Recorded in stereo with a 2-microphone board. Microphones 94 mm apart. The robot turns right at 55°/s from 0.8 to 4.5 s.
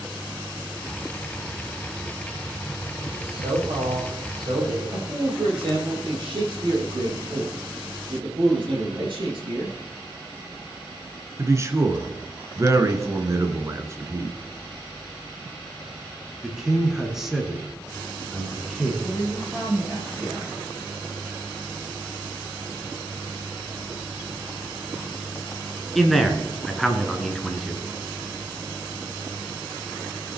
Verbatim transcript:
So, uh, so a fool, for example, thinks Shakespeare a great fool. Yet the fool has never read Shakespeare. To be sure, very formidable, answered he. The king had said it, and the king... Will you calm me up here? In there, I pounded on E twenty-two.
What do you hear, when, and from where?
3.1 s a man speaking: 125° right, 5 m; by 4.8 s 50° right, 5 m
4.9 s a man speaking: 60° right (ahead or behind), 4.5 m
11.4 s a man speaking: 30° right (ahead or behind), 1.4 m
16.4 s a man speaking: 5° right (ahead or behind), 1.6 m
19.0 s a woman speaking: 10° right (ahead or behind), 3 m
25.9 s a man speaking: centre (ahead or behind), 1.5 m